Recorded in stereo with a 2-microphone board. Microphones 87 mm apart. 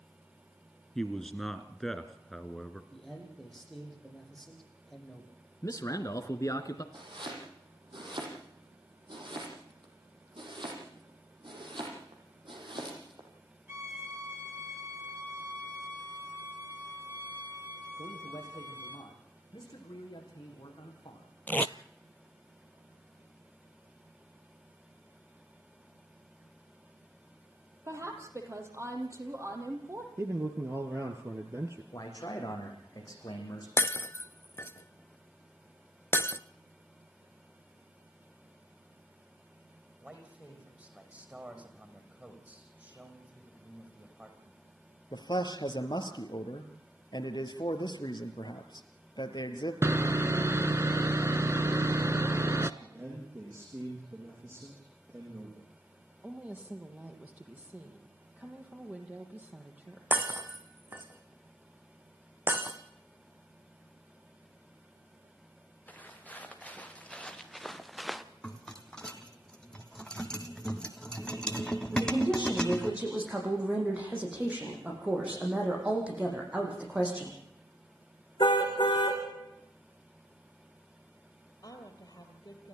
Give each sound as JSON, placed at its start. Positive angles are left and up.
{"t": 0.9, "sound": "a man speaking", "side_deg": 5, "distance_m": 1.6}
{"t": 2.9, "sound": "a man speaking", "side_deg": 5, "distance_m": 7.0}
{"t": 5.6, "sound": "a man speaking", "side_deg": 40, "distance_m": 1.7}
{"t": 6.9, "sound": "chopping", "side_deg": -65, "distance_m": 6.5}
{"t": 13.7, "sound": "a violin", "side_deg": -25, "distance_m": 5.0}
{"t": 18.0, "sound": "a man speaking", "side_deg": 50, "distance_m": 6.0}
{"t": 21.5, "sound": "tape being pulled", "side_deg": 20, "distance_m": 0.7}
{"t": 27.9, "sound": "a woman speaking", "side_deg": -35, "distance_m": 5.0}
{"t": 30.2, "sound": "a man speaking", "side_deg": -30, "distance_m": 2.5}
{"t": 31.9, "sound": "a man speaking", "side_deg": 40, "distance_m": 6.0}
{"t": 33.8, "sound": "breaking glass", "side_deg": 30, "distance_m": 0.5}
{"t": 40.0, "sound": "a man speaking", "side_deg": -15, "distance_m": 6.0}
{"t": 45.1, "sound": "a man speaking", "side_deg": 55, "distance_m": 2.5}
{"t": 49.8, "sound": "sawing", "side_deg": -30, "distance_m": 0.8}
{"t": 52.8, "sound": "a man speaking", "side_deg": -25, "distance_m": 6.0}
{"t": 56.2, "sound": "a woman speaking", "side_deg": -15, "distance_m": 4.0}
{"t": 60.1, "sound": "breaking glass", "side_deg": -25, "distance_m": 2.0}
{"t": 65.9, "sound": "footsteps", "side_deg": 20, "distance_m": 4.0}
{"t": 68.4, "sound": "a rattle", "side_deg": 10, "distance_m": 1.9}
{"t": 71.9, "sound": "a woman speaking", "side_deg": -15, "distance_m": 7.5}
{"t": 78.4, "sound": "a car horn", "side_deg": 60, "distance_m": 5.5}
{"t": 81.6, "sound": "a woman speaking", "side_deg": 45, "distance_m": 3.0}